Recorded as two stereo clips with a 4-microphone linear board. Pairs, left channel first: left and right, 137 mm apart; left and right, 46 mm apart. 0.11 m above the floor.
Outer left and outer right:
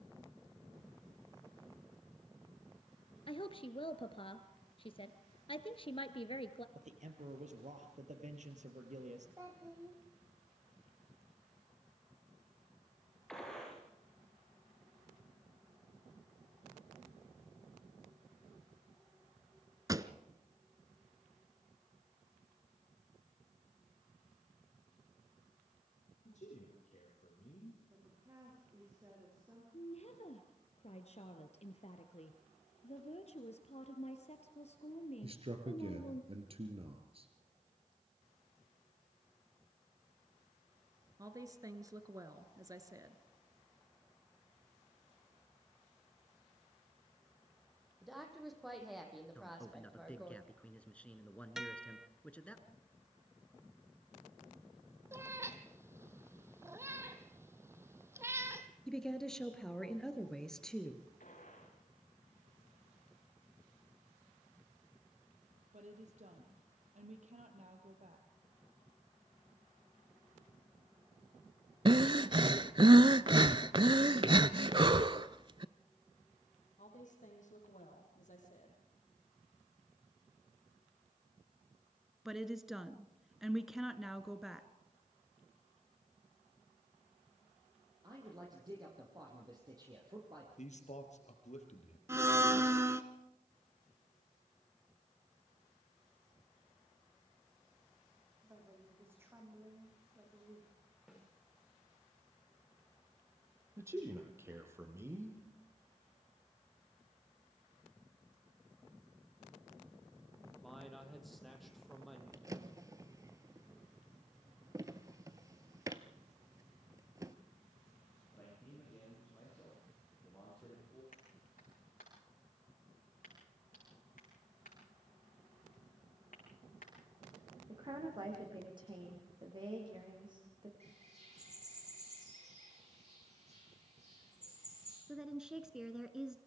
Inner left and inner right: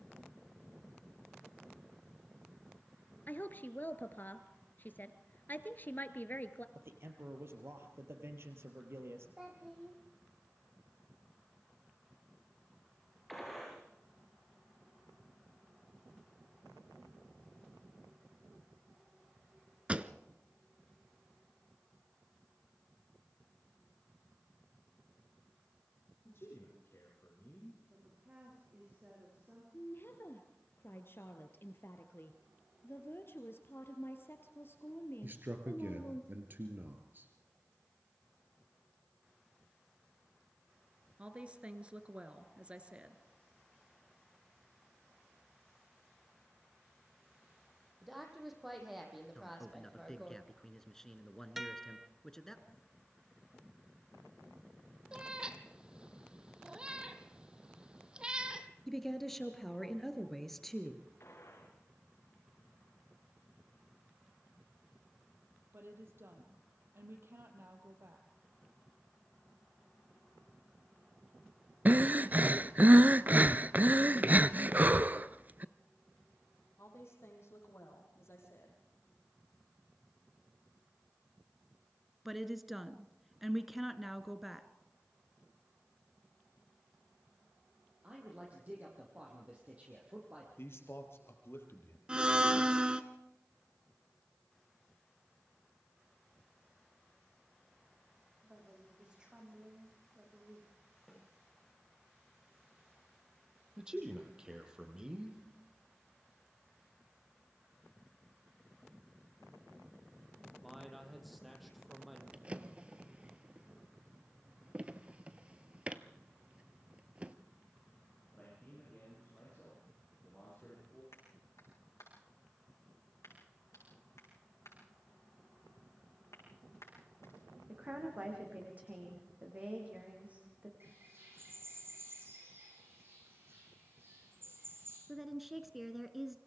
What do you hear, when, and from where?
3.3 s a woman speaking: 40° left (ahead or behind), 1.6 m
6.8 s a man speaking: 60° right (ahead or behind), 3 m
9.4 s a child speaking: 20° right (ahead or behind), 3 m
13.3 s a gunshot: 5° left (ahead or behind), 8 m
19.9 s a pop: 25° right (ahead or behind), 0.8 m
26.2 s a man speaking: 60° left (ahead or behind), 6 m
27.9 s a woman speaking: 25° right (ahead or behind), 7.5 m
29.7 s a woman speaking: 55° left (ahead or behind), 2 m
35.2 s a man speaking: 45° right (ahead or behind), 2.5 m
41.2 s a woman speaking: 25° right (ahead or behind), 2 m
48.0 s a woman speaking: centre (ahead or behind), 5 m
49.4 s a man speaking: 10° left (ahead or behind), 1.6 m
51.6 s a guitar: 5° right (ahead or behind), 0.7 m
55.1 s a cat meowing: 20° right (ahead or behind), 1.4 m
58.9 s a woman speaking: 5° left (ahead or behind), 2.5 m
61.2 s a gunshot: 70° left (ahead or behind), 8.5 m
65.7 s a woman speaking: 60° right (ahead or behind), 3.5 m
71.8 s breathing: 40° right (ahead or behind), 0.7 m
76.8 s a woman speaking: 65° left (ahead or behind), 5.5 m
82.2 s a woman speaking: 5° right (ahead or behind), 1.3 m
88.0 s a man speaking: 30° right (ahead or behind), 4.5 m
90.6 s a man speaking: 60° left (ahead or behind), 3 m
92.1 s a blender: 20° right (ahead or behind), 1.1 m
98.4 s a woman speaking: 20° right (ahead or behind), 8 m
101.1 s a snare drum: 5° right (ahead or behind), 8 m
103.8 s a man speaking: 20° right (ahead or behind), 4 m
110.6 s a man speaking: centre (ahead or behind), 4 m
112.3 s a drawer: 25° right (ahead or behind), 1.1 m
118.3 s a man speaking: 20° left (ahead or behind), 9 m
121.1 s a clap: 80° left, 8 m
127.7 s a woman speaking: 35° right (ahead or behind), 7 m
130.8 s a bird: 55° right (ahead or behind), 9.5 m
135.1 s a woman speaking: 5° right (ahead or behind), 1.1 m